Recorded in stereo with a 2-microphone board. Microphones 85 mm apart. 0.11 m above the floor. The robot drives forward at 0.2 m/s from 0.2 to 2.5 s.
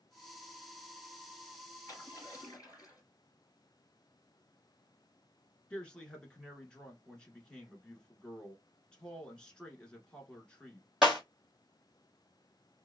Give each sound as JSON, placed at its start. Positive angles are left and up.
{"t": 1.9, "sound": "a splash", "side_deg": 45, "distance_m": 2.5}
{"t": 5.7, "sound": "a man speaking", "side_deg": 10, "distance_m": 1.2}
{"t": 11.0, "sound": "breaking glass", "side_deg": 0, "distance_m": 1.4}